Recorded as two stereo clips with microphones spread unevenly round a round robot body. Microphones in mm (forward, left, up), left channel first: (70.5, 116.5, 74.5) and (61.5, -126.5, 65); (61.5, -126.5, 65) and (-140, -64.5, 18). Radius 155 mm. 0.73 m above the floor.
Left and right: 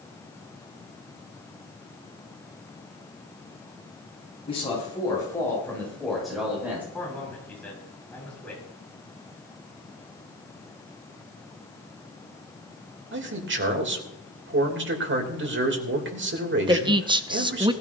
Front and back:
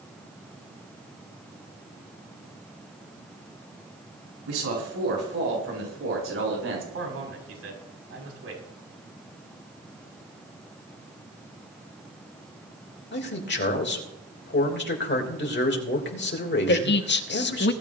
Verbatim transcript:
We saw four fall from the thwarts at all events. For a moment, he said. I must wait. I think, Charles, poor Mister Carton deserves more consideration. They each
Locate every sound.
4.5 s a man speaking: 160° left, 7 m; by 6.8 s 175° right, 6.5 m
6.9 s a man speaking: 175° left, 6 m
13.1 s a man speaking: 55° right, 3 m
16.7 s a woman speaking: 35° right, 1.3 m